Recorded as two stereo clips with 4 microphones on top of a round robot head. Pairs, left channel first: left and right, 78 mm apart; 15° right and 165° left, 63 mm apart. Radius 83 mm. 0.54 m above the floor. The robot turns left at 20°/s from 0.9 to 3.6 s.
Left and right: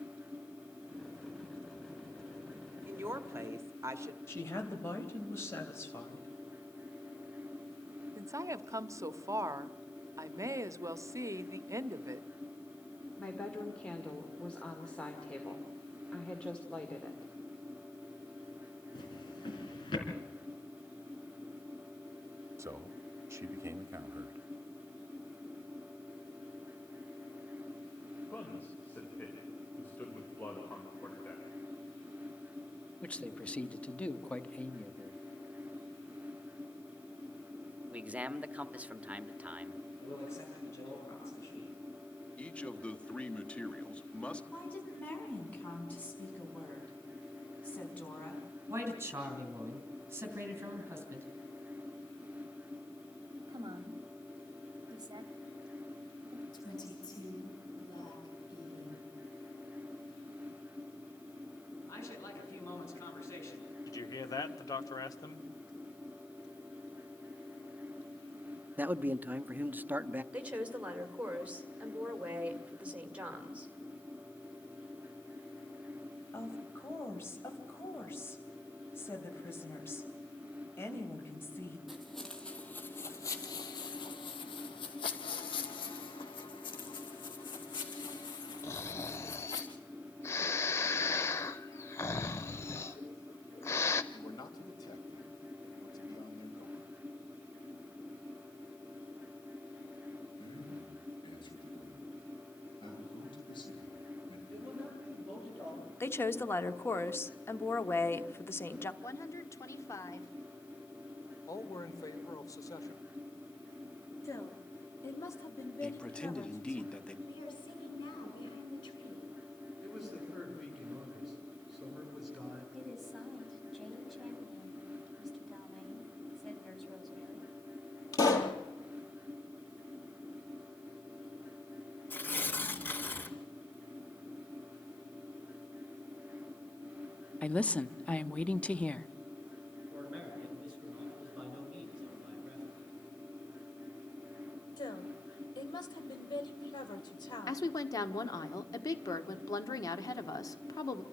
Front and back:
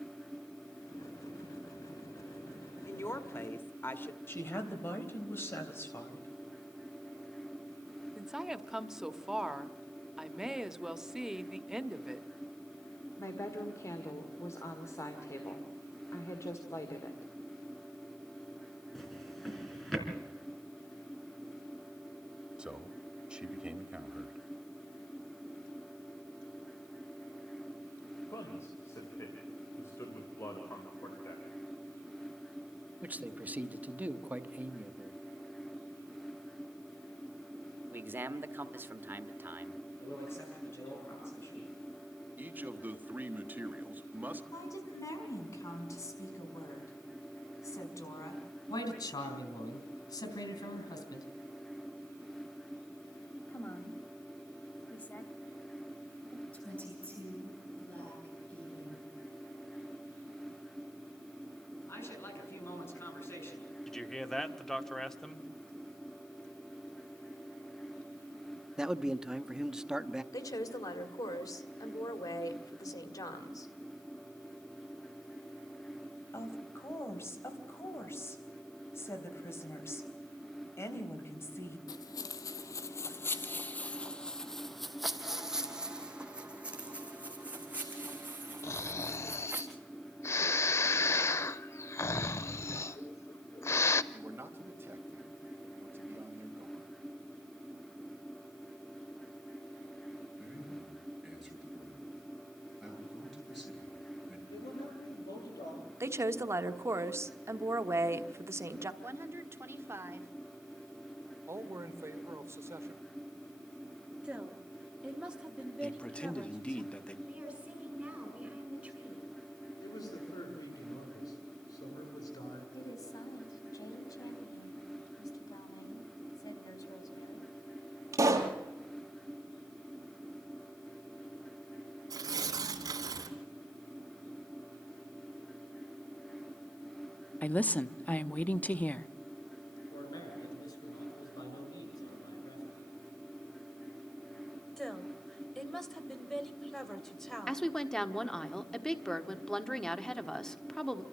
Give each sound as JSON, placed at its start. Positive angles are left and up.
{"t": 2.9, "sound": "a woman speaking", "azimuth_deg": -40, "distance_m": 1.2}
{"t": 4.3, "sound": "a woman speaking", "azimuth_deg": 35, "distance_m": 4.0}
{"t": 8.2, "sound": "a woman speaking", "azimuth_deg": -115, "distance_m": 0.9}
{"t": 13.2, "sound": "a woman speaking", "azimuth_deg": 15, "distance_m": 2.0}
{"t": 18.9, "sound": "a drawer", "azimuth_deg": 75, "distance_m": 4.0}
{"t": 22.6, "sound": "a man speaking", "azimuth_deg": -130, "distance_m": 1.1}
{"t": 28.3, "sound": "a man speaking", "azimuth_deg": 25, "distance_m": 3.0}
{"t": 33.0, "sound": "a man speaking", "azimuth_deg": 145, "distance_m": 1.1}
{"t": 37.9, "sound": "a man speaking", "azimuth_deg": -155, "distance_m": 1.0}
{"t": 40.0, "sound": "a man speaking", "azimuth_deg": 35, "distance_m": 6.5}
{"t": 42.4, "sound": "a man speaking", "azimuth_deg": 150, "distance_m": 1.5}
{"t": 44.5, "sound": "a woman speaking", "azimuth_deg": 20, "distance_m": 5.5}
{"t": 48.7, "sound": "a man speaking", "azimuth_deg": -25, "distance_m": 3.5}
{"t": 53.5, "sound": "a woman speaking", "azimuth_deg": -65, "distance_m": 1.2}
{"t": 56.5, "sound": "a woman speaking", "azimuth_deg": 55, "distance_m": 9.0}
{"t": 61.9, "sound": "a man speaking", "azimuth_deg": 35, "distance_m": 7.0}
{"t": 63.9, "sound": "a man speaking", "azimuth_deg": 70, "distance_m": 1.5}
{"t": 68.8, "sound": "a man speaking", "azimuth_deg": -125, "distance_m": 0.7}
{"t": 70.3, "sound": "a woman speaking", "azimuth_deg": -20, "distance_m": 2.0}
{"t": 76.3, "sound": "a woman speaking", "azimuth_deg": 30, "distance_m": 4.0}
{"t": 81.9, "sound": "footsteps", "azimuth_deg": -5, "distance_m": 1.3}
{"t": 88.6, "sound": "snoring", "azimuth_deg": 30, "distance_m": 0.5}
{"t": 94.1, "sound": "a man speaking", "azimuth_deg": 115, "distance_m": 3.5}
{"t": 100.4, "sound": "a man speaking", "azimuth_deg": 75, "distance_m": 10.0}
{"t": 104.5, "sound": "a man speaking", "azimuth_deg": 5, "distance_m": 8.5}
{"t": 106.0, "sound": "a woman speaking", "azimuth_deg": 140, "distance_m": 1.4}
{"t": 109.0, "sound": "a woman speaking", "azimuth_deg": 130, "distance_m": 1.7}
{"t": 111.5, "sound": "a man speaking", "azimuth_deg": 125, "distance_m": 1.7}
{"t": 114.2, "sound": "a woman speaking", "azimuth_deg": 100, "distance_m": 1.5}
{"t": 115.8, "sound": "a man speaking", "azimuth_deg": 30, "distance_m": 1.0}
{"t": 117.3, "sound": "a woman speaking", "azimuth_deg": 90, "distance_m": 7.0}
{"t": 119.8, "sound": "a man speaking", "azimuth_deg": -5, "distance_m": 9.5}
{"t": 122.7, "sound": "a woman speaking", "azimuth_deg": 0, "distance_m": 3.5}
{"t": 128.1, "sound": "a pop", "azimuth_deg": 130, "distance_m": 3.0}
{"t": 132.1, "sound": "tearing paper", "azimuth_deg": 155, "distance_m": 2.0}
{"t": 137.4, "sound": "a woman speaking", "azimuth_deg": 30, "distance_m": 0.7}
{"t": 139.9, "sound": "a man speaking", "azimuth_deg": -15, "distance_m": 6.5}
{"t": 144.8, "sound": "a woman speaking", "azimuth_deg": 70, "distance_m": 2.5}
{"t": 147.5, "sound": "a woman speaking", "azimuth_deg": 65, "distance_m": 1.4}